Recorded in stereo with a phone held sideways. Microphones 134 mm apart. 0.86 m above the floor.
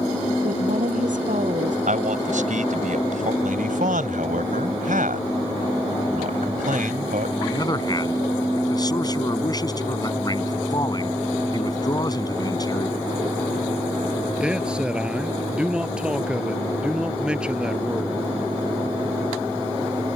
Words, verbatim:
with one of his followers. I want the ski to be a Lady Fawn, however, had not complained, but on the other hand, if the sorcerer wishes to prevent rain from falling, he withdraws into the interior. Death, said I, do not talk of it. Do not mention that word.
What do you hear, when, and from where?
0.4 s a woman speaking: 70° right (ahead or behind)
1.9 s a man speaking: 70° right (ahead or behind)
3.4 s a man speaking: 80° right
7.4 s a man speaking: 30° left (ahead or behind)
14.4 s a man speaking: 5° right (ahead or behind)